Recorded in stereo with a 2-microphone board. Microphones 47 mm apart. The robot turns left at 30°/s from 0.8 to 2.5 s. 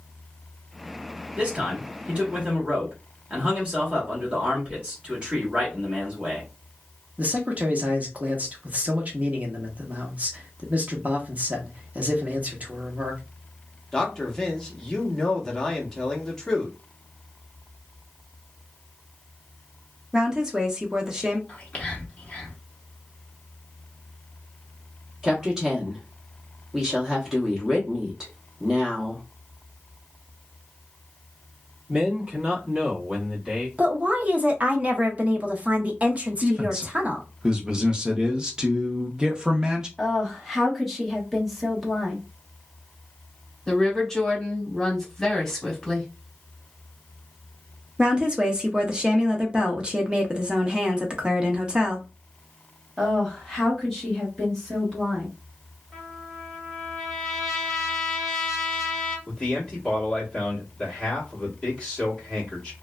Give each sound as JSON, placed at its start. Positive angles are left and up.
{"t": 1.4, "sound": "a man speaking", "side_deg": -30, "distance_m": 1.3}
{"t": 7.2, "sound": "a man speaking", "side_deg": -30, "distance_m": 0.7}
{"t": 13.9, "sound": "a man speaking", "side_deg": 10, "distance_m": 0.9}
{"t": 20.1, "sound": "a woman speaking", "side_deg": -15, "distance_m": 0.7}
{"t": 21.5, "sound": "whispering", "side_deg": 25, "distance_m": 0.9}
{"t": 25.2, "sound": "a woman speaking", "side_deg": -10, "distance_m": 0.9}
{"t": 31.9, "sound": "a man speaking", "side_deg": -25, "distance_m": 1.2}
{"t": 33.8, "sound": "a woman speaking", "side_deg": -30, "distance_m": 0.7}
{"t": 36.4, "sound": "a man speaking", "side_deg": -20, "distance_m": 0.8}
{"t": 40.0, "sound": "a woman speaking", "side_deg": 0, "distance_m": 0.9}
{"t": 43.7, "sound": "a woman speaking", "side_deg": 10, "distance_m": 1.1}
{"t": 48.0, "sound": "a woman speaking", "side_deg": -20, "distance_m": 0.6}
{"t": 53.0, "sound": "a woman speaking", "side_deg": 0, "distance_m": 1.2}
{"t": 55.9, "sound": "a trumpet", "side_deg": -5, "distance_m": 1.6}
{"t": 59.3, "sound": "a man speaking", "side_deg": 20, "distance_m": 1.1}